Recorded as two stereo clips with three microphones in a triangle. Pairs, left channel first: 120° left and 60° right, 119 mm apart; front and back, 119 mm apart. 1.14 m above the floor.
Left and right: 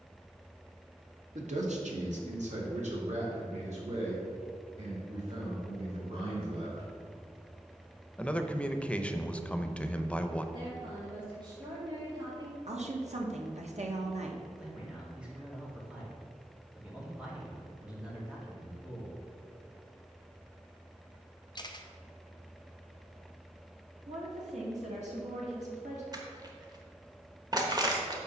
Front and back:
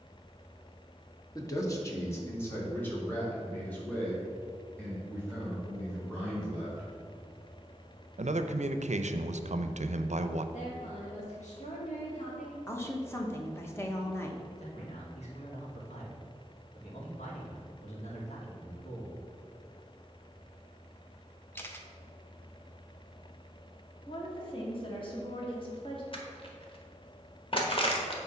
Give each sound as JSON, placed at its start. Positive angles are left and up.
{"t": 1.4, "sound": "a man speaking", "azimuth_deg": -60, "distance_m": 1.3}
{"t": 8.2, "sound": "a man speaking", "azimuth_deg": -160, "distance_m": 0.5}
{"t": 10.5, "sound": "a woman speaking", "azimuth_deg": -10, "distance_m": 1.3}
{"t": 12.7, "sound": "a woman speaking", "azimuth_deg": -70, "distance_m": 1.1}
{"t": 14.6, "sound": "a man speaking", "azimuth_deg": 20, "distance_m": 2.5}
{"t": 21.6, "sound": "a camera shutter", "azimuth_deg": 70, "distance_m": 0.7}
{"t": 24.1, "sound": "a woman speaking", "azimuth_deg": -45, "distance_m": 2.0}
{"t": 26.1, "sound": "crushing", "azimuth_deg": -15, "distance_m": 1.1}